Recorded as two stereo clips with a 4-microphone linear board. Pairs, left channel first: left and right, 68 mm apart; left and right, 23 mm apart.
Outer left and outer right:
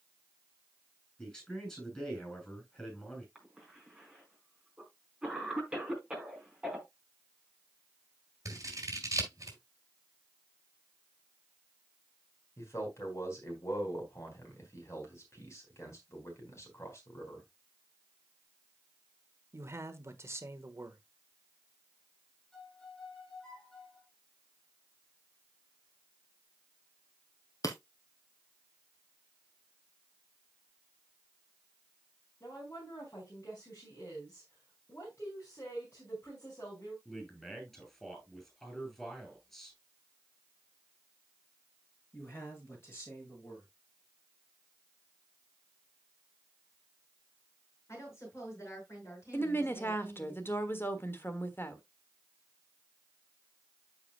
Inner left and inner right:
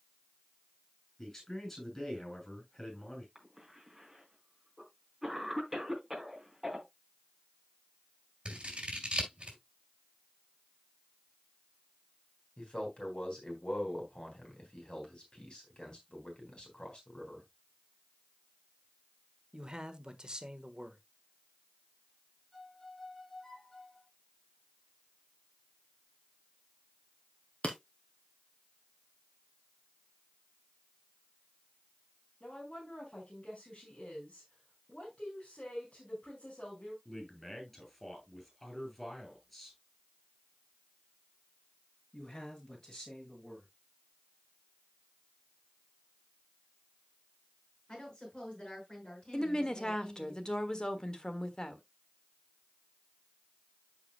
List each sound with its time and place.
1.2 s a man speaking: 15° left (ahead or behind), 6.5 m
3.4 s a cough: 15° right (ahead or behind), 4 m
8.4 s scissors: 50° right (ahead or behind), 3.5 m
12.6 s a man speaking: 40° left (ahead or behind), 3.5 m
19.5 s a man speaking: 40° right (ahead or behind), 1.3 m
22.5 s a violin: 15° left (ahead or behind), 7.5 m
27.6 s breaking glass: 55° left (ahead or behind), 1.7 m
32.4 s a woman speaking: 40° left (ahead or behind), 4 m
37.0 s a man speaking: 5° left (ahead or behind), 5.5 m
42.1 s a man speaking: 30° left (ahead or behind), 6.5 m
47.9 s a woman speaking: 40° left (ahead or behind), 7 m
49.3 s a woman speaking: 30° left (ahead or behind), 1.4 m